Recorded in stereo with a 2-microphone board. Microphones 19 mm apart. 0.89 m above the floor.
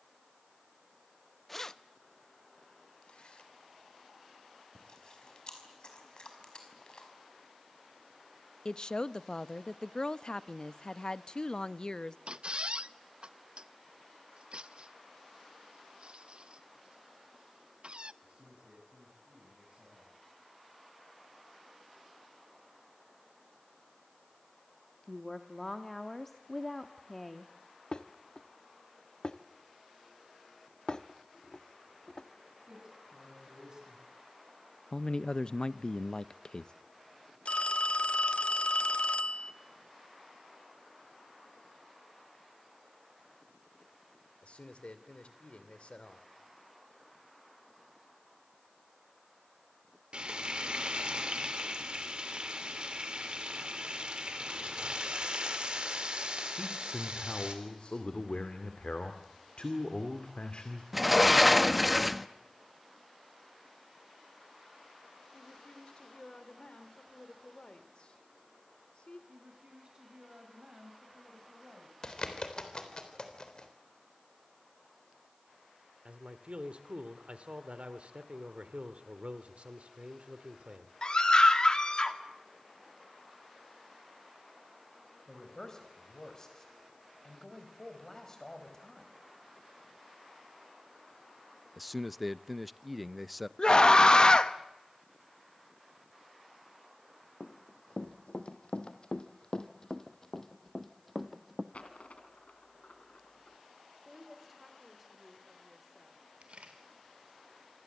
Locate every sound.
1.5 s keys jangling: 10° left (ahead or behind), 0.6 m; by 3.5 s 55° left (ahead or behind), 3 m
4.8 s chewing: 40° left (ahead or behind), 5 m
8.7 s a woman speaking: 35° left (ahead or behind), 0.7 m
12.3 s a squeak: 55° right (ahead or behind), 0.6 m
18.2 s a man speaking: 85° right, 6.5 m
25.1 s a woman speaking: 10° left (ahead or behind), 1.3 m
27.9 s dishes clattering: 45° left (ahead or behind), 0.9 m
32.7 s a man speaking: 40° right (ahead or behind), 9 m
34.9 s a man speaking: 40° left (ahead or behind), 0.6 m
37.5 s a phone ringing: 70° left (ahead or behind), 0.9 m
44.4 s a man speaking: 70° left (ahead or behind), 3 m
50.1 s frying: 50° right (ahead or behind), 3.5 m
56.5 s a man speaking: 55° left (ahead or behind), 2 m
60.9 s a sliding door: 5° right (ahead or behind), 0.8 m
65.3 s a woman speaking: 55° left (ahead or behind), 3.5 m
69.3 s a woman speaking: 45° right (ahead or behind), 5.5 m
72.0 s a bird: 40° left (ahead or behind), 3.5 m
76.0 s a man speaking: 75° right (ahead or behind), 2 m
81.0 s a scream: 45° left (ahead or behind), 2.5 m
85.3 s a man speaking: 30° left (ahead or behind), 5 m
91.8 s a man speaking: 5° right (ahead or behind), 0.5 m
93.6 s a scream: 45° left (ahead or behind), 1.2 m
97.4 s running footsteps: 70° left (ahead or behind), 2.5 m; by 101.6 s 5° right (ahead or behind), 1.7 m
101.7 s a dropped coin: 80° left, 3 m
104.0 s a woman speaking: 10° right (ahead or behind), 4 m
106.4 s a camera shutter: 75° right (ahead or behind), 4 m